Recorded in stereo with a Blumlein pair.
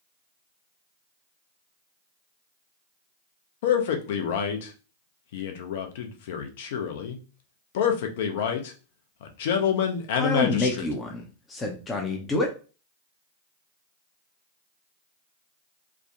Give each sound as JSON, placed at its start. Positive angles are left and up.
{"t": 3.6, "sound": "a man speaking", "azimuth_deg": 55, "distance_m": 0.6}
{"t": 10.2, "sound": "a man speaking", "azimuth_deg": 15, "distance_m": 0.5}